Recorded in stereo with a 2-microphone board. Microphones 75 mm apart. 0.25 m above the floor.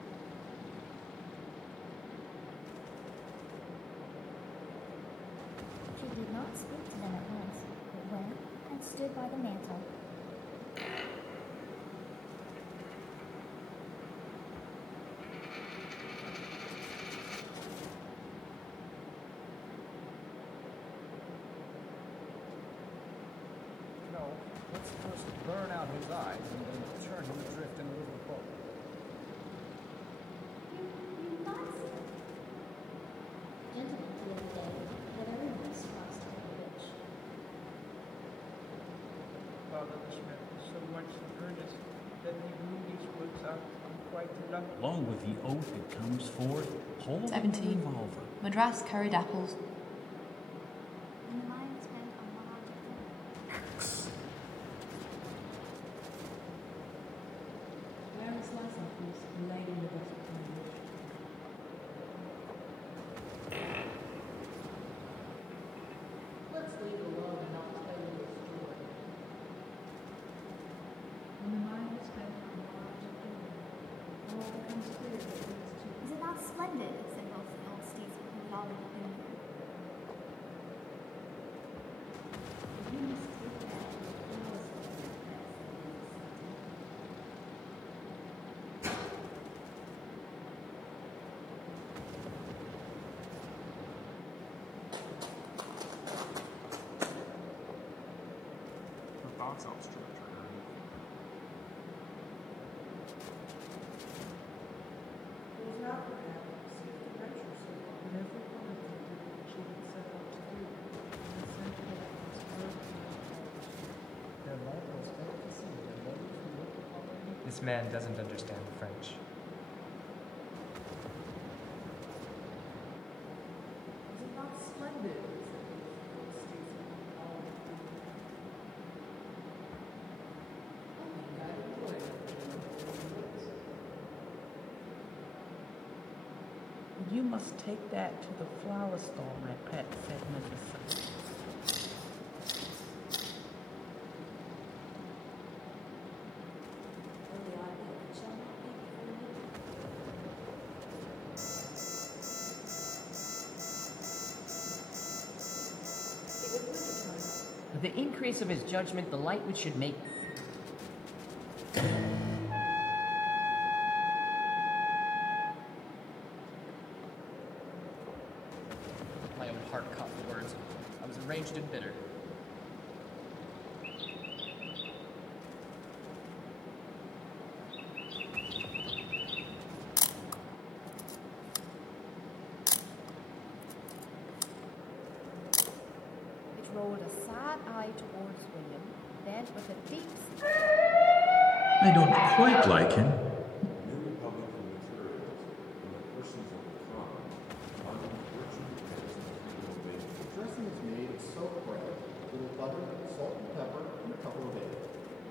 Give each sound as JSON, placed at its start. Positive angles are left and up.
{"t": 6.0, "sound": "a woman speaking", "side_deg": 25, "distance_m": 1.6}
{"t": 10.8, "sound": "a dropped coin", "side_deg": 0, "distance_m": 2.5}
{"t": 17.5, "sound": "a whoosh", "side_deg": 65, "distance_m": 6.0}
{"t": 24.1, "sound": "a man speaking", "side_deg": -25, "distance_m": 1.0}
{"t": 30.7, "sound": "a woman speaking", "side_deg": -25, "distance_m": 2.0}
{"t": 33.7, "sound": "a woman speaking", "side_deg": 70, "distance_m": 5.5}
{"t": 39.7, "sound": "a woman speaking", "side_deg": -20, "distance_m": 1.6}
{"t": 44.7, "sound": "a man speaking", "side_deg": 10, "distance_m": 1.1}
{"t": 47.3, "sound": "a woman speaking", "side_deg": -10, "distance_m": 1.5}
{"t": 51.3, "sound": "a woman speaking", "side_deg": -35, "distance_m": 2.0}
{"t": 53.5, "sound": "whispering", "side_deg": -30, "distance_m": 2.5}
{"t": 58.1, "sound": "a woman speaking", "side_deg": 45, "distance_m": 4.5}
{"t": 63.5, "sound": "a dropped coin", "side_deg": -25, "distance_m": 2.0}
{"t": 66.5, "sound": "a woman speaking", "side_deg": -50, "distance_m": 9.0}
{"t": 71.4, "sound": "a woman speaking", "side_deg": -10, "distance_m": 3.0}
{"t": 76.0, "sound": "a woman speaking", "side_deg": -30, "distance_m": 1.9}
{"t": 82.8, "sound": "a woman speaking", "side_deg": -35, "distance_m": 4.5}
{"t": 88.8, "sound": "a whoosh", "side_deg": -35, "distance_m": 5.5}
{"t": 94.9, "sound": "footsteps", "side_deg": -75, "distance_m": 4.0}
{"t": 99.2, "sound": "a man speaking", "side_deg": 50, "distance_m": 1.5}
{"t": 105.6, "sound": "a woman speaking", "side_deg": 25, "distance_m": 5.0}
{"t": 108.0, "sound": "a woman speaking", "side_deg": 20, "distance_m": 4.0}
{"t": 114.5, "sound": "a man speaking", "side_deg": 30, "distance_m": 1.2}
{"t": 117.5, "sound": "a man speaking", "side_deg": 5, "distance_m": 1.4}
{"t": 124.1, "sound": "a woman speaking", "side_deg": -20, "distance_m": 4.5}
{"t": 131.0, "sound": "a woman speaking", "side_deg": -70, "distance_m": 8.5}
{"t": 137.0, "sound": "a woman speaking", "side_deg": -15, "distance_m": 1.0}
{"t": 140.9, "sound": "scissors", "side_deg": 75, "distance_m": 8.0}
{"t": 147.3, "sound": "a woman speaking", "side_deg": 5, "distance_m": 7.0}
{"t": 151.4, "sound": "an alarm clock", "side_deg": -40, "distance_m": 4.5}
{"t": 156.4, "sound": "a woman speaking", "side_deg": 30, "distance_m": 5.5}
{"t": 157.7, "sound": "a man speaking", "side_deg": 20, "distance_m": 0.9}
{"t": 160.1, "sound": "a microwave", "side_deg": 70, "distance_m": 5.0}
{"t": 162.5, "sound": "a trumpet", "side_deg": -30, "distance_m": 0.9}
{"t": 169.4, "sound": "a man speaking", "side_deg": 5, "distance_m": 1.7}
{"t": 173.8, "sound": "a bird", "side_deg": 15, "distance_m": 1.2}
{"t": 180.0, "sound": "a camera shutter", "side_deg": 60, "distance_m": 0.5}
{"t": 186.6, "sound": "a woman speaking", "side_deg": 25, "distance_m": 0.9}
{"t": 190.4, "sound": "a scream", "side_deg": 35, "distance_m": 2.0}
{"t": 191.8, "sound": "a man speaking", "side_deg": 5, "distance_m": 3.0}
{"t": 193.8, "sound": "a man speaking", "side_deg": 55, "distance_m": 5.5}
{"t": 200.2, "sound": "a man speaking", "side_deg": -30, "distance_m": 7.5}